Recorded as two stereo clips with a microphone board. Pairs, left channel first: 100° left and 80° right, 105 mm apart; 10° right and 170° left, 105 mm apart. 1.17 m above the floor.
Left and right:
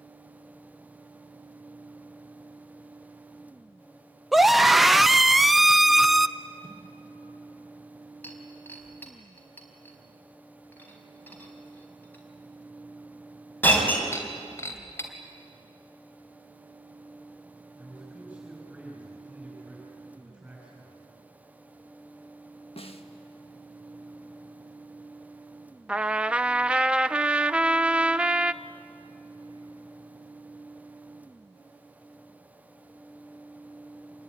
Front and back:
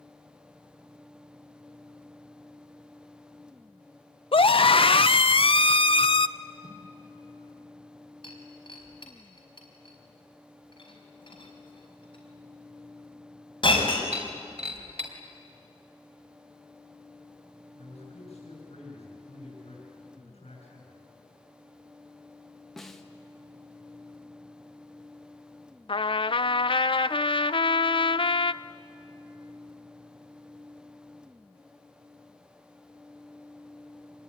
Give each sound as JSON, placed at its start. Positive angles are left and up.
{"t": 4.3, "sound": "a scream", "azimuth_deg": 10, "distance_m": 0.8}
{"t": 6.6, "sound": "a whoosh", "azimuth_deg": 40, "distance_m": 4.0}
{"t": 8.2, "sound": "breaking glass", "azimuth_deg": 30, "distance_m": 4.5}
{"t": 14.1, "sound": "breaking glass", "azimuth_deg": 165, "distance_m": 3.0}
{"t": 17.8, "sound": "a man speaking", "azimuth_deg": 0, "distance_m": 7.0}
{"t": 22.8, "sound": "a snare drum", "azimuth_deg": 75, "distance_m": 1.6}
{"t": 25.9, "sound": "a trumpet", "azimuth_deg": 0, "distance_m": 0.6}